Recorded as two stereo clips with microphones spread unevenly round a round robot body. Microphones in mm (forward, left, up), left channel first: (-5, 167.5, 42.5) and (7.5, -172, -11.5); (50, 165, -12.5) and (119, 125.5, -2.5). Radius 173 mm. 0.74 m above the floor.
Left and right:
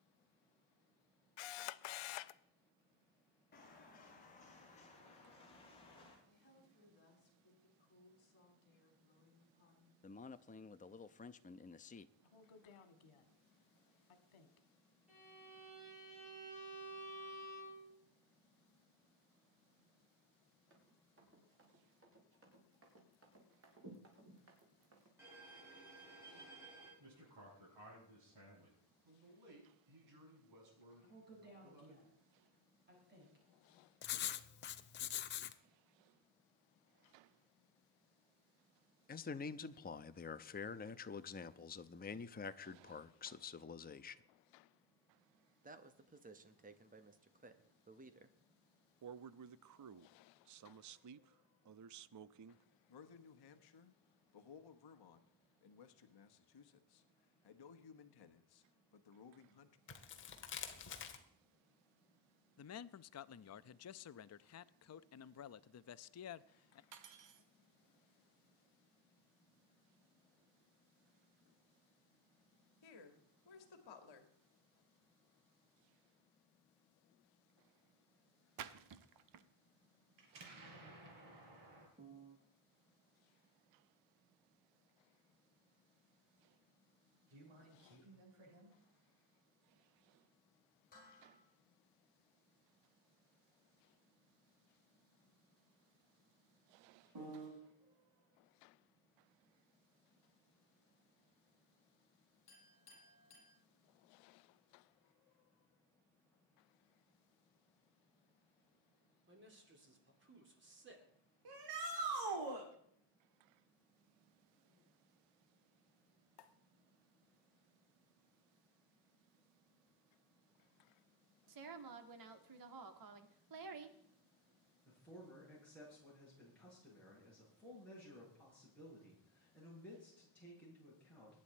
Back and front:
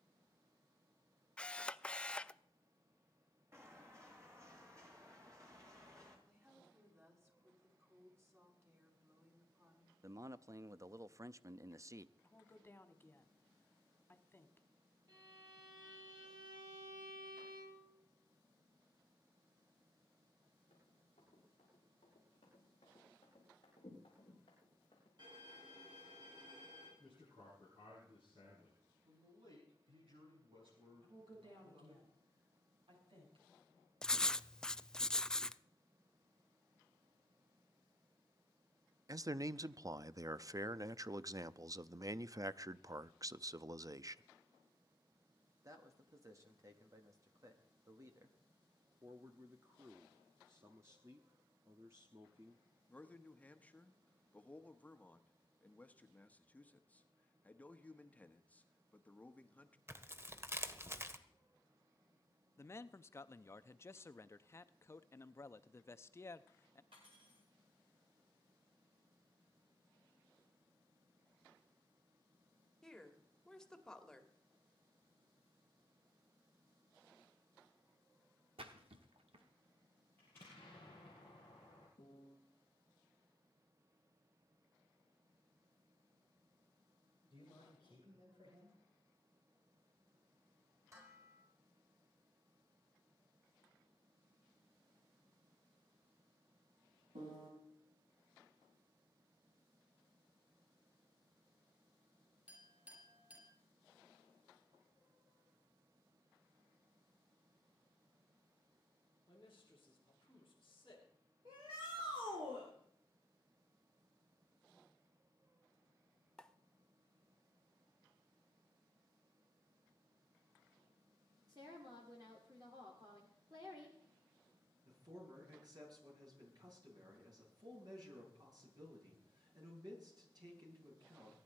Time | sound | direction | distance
1.4 | a camera shutter | 75° left | 0.6 m
3.5 | footsteps | 30° left | 4.5 m
6.3 | a woman speaking | 30° left | 6 m
10.0 | a man speaking | 20° left | 0.6 m
12.2 | a woman speaking | 85° left | 1.9 m
15.1 | a violin | straight ahead | 10 m
20.7 | running footsteps | 150° right | 6 m
25.2 | a violin | 5° right | 7 m
27.0 | a man speaking | 105° right | 6.5 m
29.1 | a man speaking | 50° right | 7.5 m
31.0 | a woman speaking | 25° right | 7.5 m
34.0 | writing | 60° left | 0.5 m
39.1 | a man speaking | 25° left | 0.6 m
45.6 | a man speaking | 65° right | 1.0 m
49.0 | a man speaking | 100° right | 0.6 m
52.9 | a man speaking | 90° left | 1.3 m
59.9 | tearing paper | 30° left | 1.5 m
62.6 | a man speaking | 135° left | 0.6 m
66.9 | cutlery clinking | 95° right | 1.5 m
72.8 | a woman speaking | 70° left | 2 m
78.6 | a splash | 50° right | 0.9 m
80.2 | an explosion | 125° right | 4 m
82.0 | a piano | 165° right | 1.3 m
87.3 | a man speaking | 90° right | 9.5 m
90.9 | dishes clattering | 25° left | 9 m
97.2 | a piano | 45° right | 4 m
102.5 | a clink | 40° left | 8 m
109.3 | a man speaking | 140° right | 2.5 m
111.5 | a shout | 85° right | 2.5 m
116.4 | a pop | 65° left | 0.9 m
121.5 | a woman speaking | 100° right | 1.9 m
124.8 | a man speaking | 5° left | 10 m